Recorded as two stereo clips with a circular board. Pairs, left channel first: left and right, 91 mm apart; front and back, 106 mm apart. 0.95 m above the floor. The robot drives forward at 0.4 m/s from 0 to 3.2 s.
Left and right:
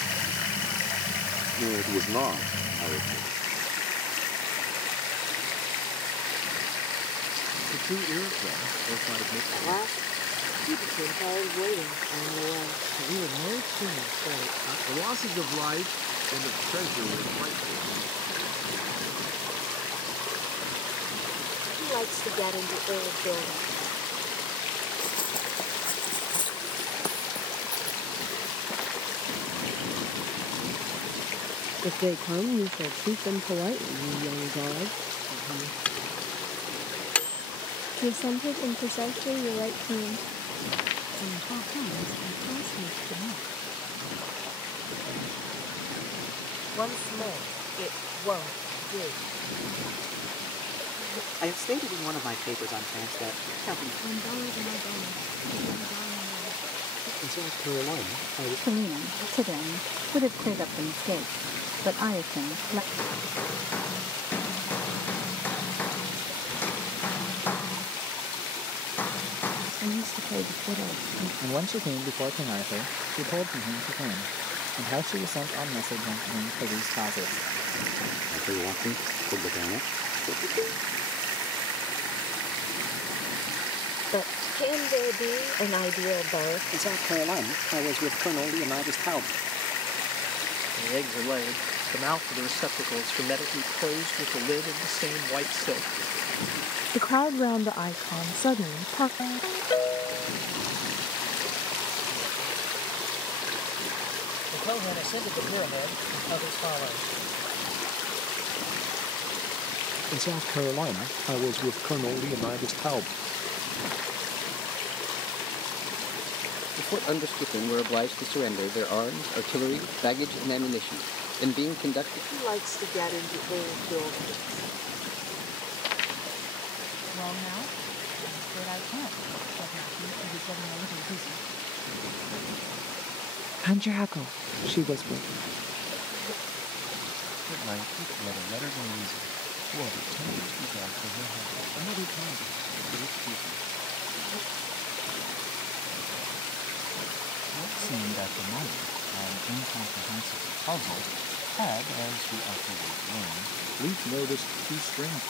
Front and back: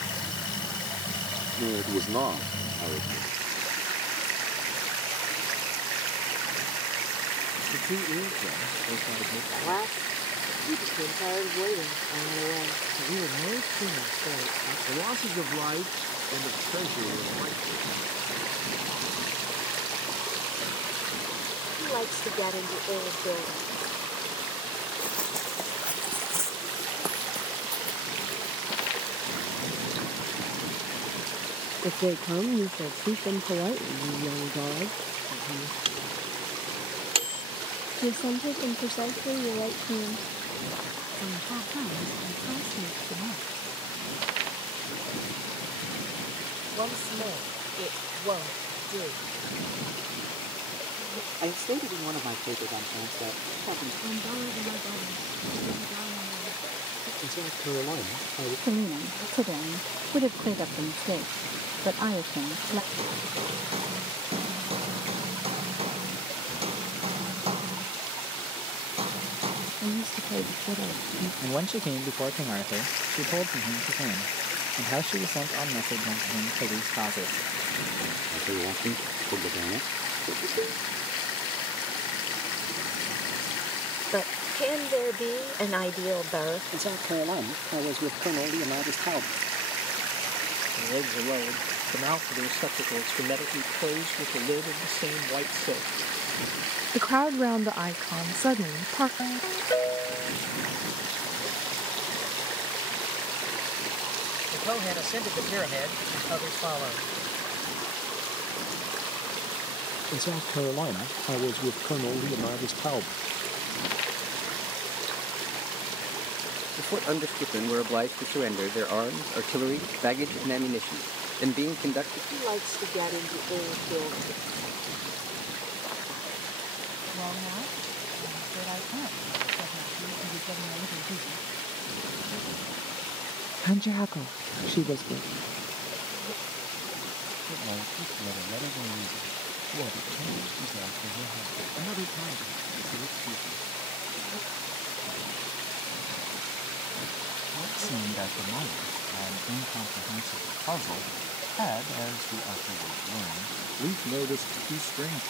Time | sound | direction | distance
1.6 | a man speaking | 130° right | ?
7.7 | a man speaking | 170° left | ?
9.5 | a woman speaking | 70° left | ?
13.0 | a man speaking | 145° right | ?
14.9 | a man speaking | 145° right | ?
21.8 | a woman speaking | 45° left | ?
25.0 | running footsteps | 70° left | ?
31.8 | a woman speaking | 130° right | ?
35.9 | a microwave | 165° left | ?
38.0 | a woman speaking | 35° left | ?
41.1 | a woman speaking | 105° left | ?
46.8 | a woman speaking | 160° left | ?
51.4 | a man speaking | 175° left | ?
54.0 | a woman speaking | 125° left | ?
57.2 | a man speaking | 45° left | ?
58.7 | a woman speaking | 140° right | ?
62.9 | hammering | 160° left | ?
69.8 | a woman speaking | 140° right | ?
71.4 | a man speaking | 105° right | ?
78.3 | a man speaking | 170° left | ?
80.6 | a cowbell | 150° right | ?
84.1 | a woman speaking | 80° left | ?
86.7 | a man speaking | 175° right | ?
90.8 | a man speaking | straight behind | ?
96.9 | a woman speaking | 115° left | ?
99.2 | a ringtone | 50° left | ?
104.5 | a man speaking | 95° left | ?
110.1 | a man speaking | 10° left | ?
116.8 | a man speaking | 115° left | ?
122.3 | a woman speaking | 140° left | ?
127.1 | a woman speaking | 135° left | ?
133.6 | a woman speaking | 5° right | ?
137.5 | a man speaking | straight behind | ?
141.8 | a man speaking | 105° left | ?
147.5 | a man speaking | 60° left | ?
153.8 | a man speaking | 120° left | ?